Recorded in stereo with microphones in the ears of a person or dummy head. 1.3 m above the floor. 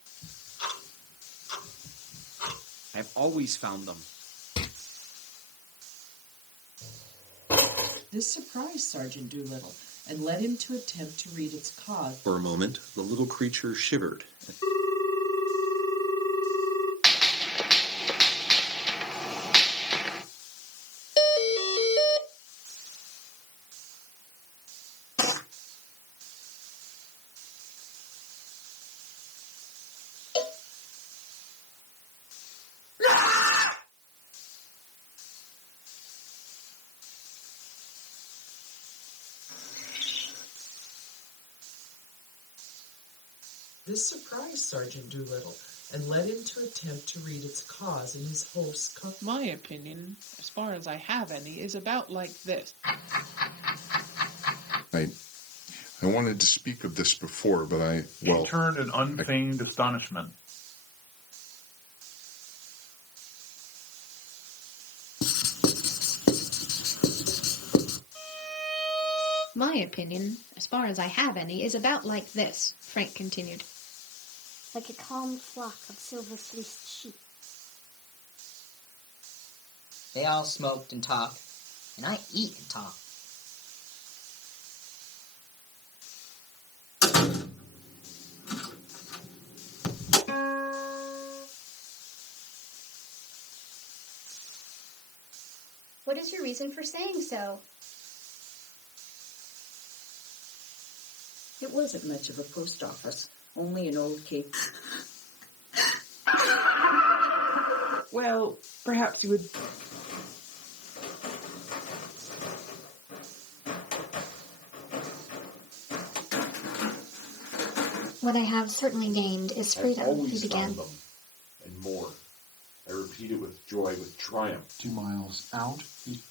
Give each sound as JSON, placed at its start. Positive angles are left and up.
{"t": 0.2, "sound": "ticking", "side_deg": 80, "distance_m": 4.5}
{"t": 2.9, "sound": "a man speaking", "side_deg": -65, "distance_m": 0.8}
{"t": 4.6, "sound": "a door slam", "side_deg": 35, "distance_m": 0.8}
{"t": 6.8, "sound": "a pop", "side_deg": 15, "distance_m": 2.5}
{"t": 8.1, "sound": "a woman speaking", "side_deg": -40, "distance_m": 1.5}
{"t": 12.2, "sound": "a man speaking", "side_deg": -65, "distance_m": 0.7}
{"t": 14.6, "sound": "a ringtone", "side_deg": 15, "distance_m": 1.4}
{"t": 17.0, "sound": "a gunshot", "side_deg": 5, "distance_m": 0.9}
{"t": 21.2, "sound": "a doorbell", "side_deg": 30, "distance_m": 1.2}
{"t": 25.2, "sound": "crushing", "side_deg": 25, "distance_m": 2.0}
{"t": 30.4, "sound": "a cowbell", "side_deg": 35, "distance_m": 1.4}
{"t": 33.0, "sound": "a scream", "side_deg": 75, "distance_m": 2.0}
{"t": 39.5, "sound": "a bird", "side_deg": 65, "distance_m": 3.0}
{"t": 43.9, "sound": "a woman speaking", "side_deg": 75, "distance_m": 5.5}
{"t": 49.2, "sound": "a woman speaking", "side_deg": -35, "distance_m": 0.9}
{"t": 52.8, "sound": "ticking", "side_deg": 85, "distance_m": 5.0}
{"t": 54.9, "sound": "a man speaking", "side_deg": 50, "distance_m": 0.8}
{"t": 58.2, "sound": "a man speaking", "side_deg": 5, "distance_m": 1.2}
{"t": 65.2, "sound": "writing", "side_deg": 80, "distance_m": 0.7}
{"t": 68.2, "sound": "a violin", "side_deg": 0, "distance_m": 1.9}
{"t": 69.5, "sound": "a woman speaking", "side_deg": 50, "distance_m": 1.1}
{"t": 74.7, "sound": "a woman speaking", "side_deg": -5, "distance_m": 1.0}
{"t": 80.2, "sound": "a man speaking", "side_deg": 30, "distance_m": 1.8}
{"t": 87.0, "sound": "a door slam", "side_deg": 85, "distance_m": 4.5}
{"t": 90.3, "sound": "a guitar", "side_deg": 65, "distance_m": 1.9}
{"t": 96.1, "sound": "a woman speaking", "side_deg": -15, "distance_m": 2.0}
{"t": 101.6, "sound": "a woman speaking", "side_deg": 85, "distance_m": 3.5}
{"t": 104.5, "sound": "crying", "side_deg": 85, "distance_m": 2.5}
{"t": 106.3, "sound": "laughter", "side_deg": 85, "distance_m": 0.7}
{"t": 108.1, "sound": "a woman speaking", "side_deg": 10, "distance_m": 1.5}
{"t": 109.5, "sound": "a rattle", "side_deg": 40, "distance_m": 1.5}
{"t": 116.3, "sound": "a rattle", "side_deg": 65, "distance_m": 1.4}
{"t": 118.2, "sound": "a woman speaking", "side_deg": 30, "distance_m": 1.9}
{"t": 119.8, "sound": "a man speaking", "side_deg": 35, "distance_m": 2.5}
{"t": 124.8, "sound": "a man speaking", "side_deg": -30, "distance_m": 1.3}